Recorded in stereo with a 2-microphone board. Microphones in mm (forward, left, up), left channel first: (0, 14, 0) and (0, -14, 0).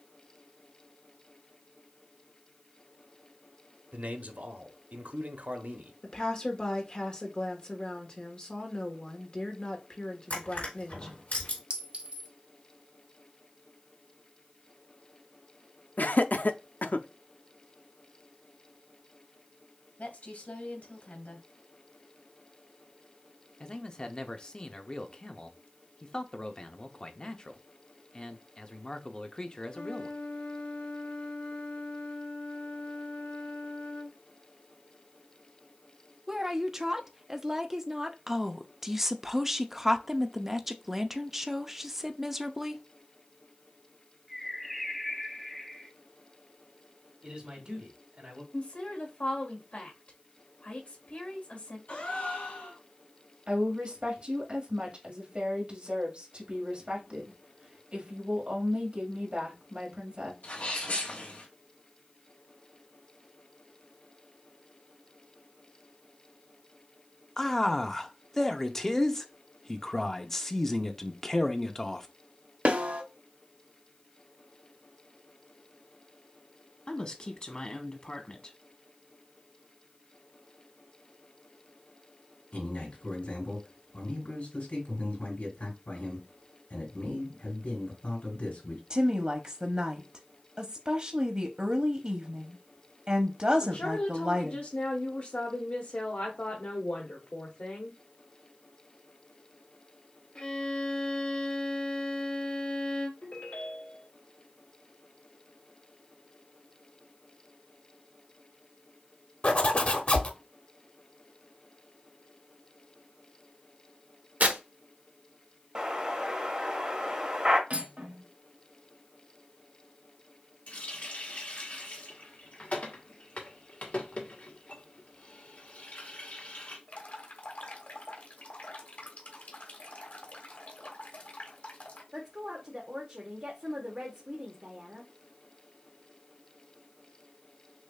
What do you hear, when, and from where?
3.9 s a man speaking: 75° right (ahead or behind), 0.7 m
6.0 s a woman speaking: 30° left (ahead or behind), 1.3 m
10.3 s crushing: 65° left (ahead or behind), 3 m
11.7 s a clink: 50° right (ahead or behind), 1.5 m
16.0 s laughter: 80° left, 0.5 m
20.0 s a woman speaking: 80° left, 2 m
23.6 s a man speaking: 30° left (ahead or behind), 0.6 m
29.7 s a flute: 70° left (ahead or behind), 1.2 m
36.3 s a woman speaking: 15° right (ahead or behind), 0.7 m
38.3 s a woman speaking: 10° right (ahead or behind), 0.6 m
44.3 s a bird: centre (ahead or behind), 0.6 m
47.2 s a man speaking: 40° right (ahead or behind), 2 m
48.5 s a woman speaking: 60° left (ahead or behind), 1.6 m
51.9 s a gasp: 65° left (ahead or behind), 3.5 m
53.5 s a woman speaking: 40° right (ahead or behind), 1.8 m
60.4 s a sneeze: 70° left (ahead or behind), 2.5 m
67.4 s a man speaking: 15° left (ahead or behind), 0.7 m
72.7 s a snare drum: 70° right (ahead or behind), 0.9 m
76.9 s a woman speaking: 40° left (ahead or behind), 1.0 m
82.5 s a man speaking: 75° left (ahead or behind), 3.5 m
88.9 s a woman speaking: 40° right (ahead or behind), 0.7 m
93.6 s a woman speaking: 85° left, 1.2 m
100.3 s a violin: 40° left (ahead or behind), 1.0 m
103.2 s a ringtone: 70° left (ahead or behind), 1.9 m
109.4 s a zipper: 50° left (ahead or behind), 0.7 m
114.4 s tearing paper: 75° right (ahead or behind), 0.8 m
115.8 s an explosion: 30° right (ahead or behind), 1.1 m
117.7 s cutlery clinking: 60° right (ahead or behind), 1.8 m
120.7 s a running tap: 60° left (ahead or behind), 1.5 m
126.9 s dripping: 70° left (ahead or behind), 1.2 m
132.1 s a woman speaking: 40° right (ahead or behind), 1.2 m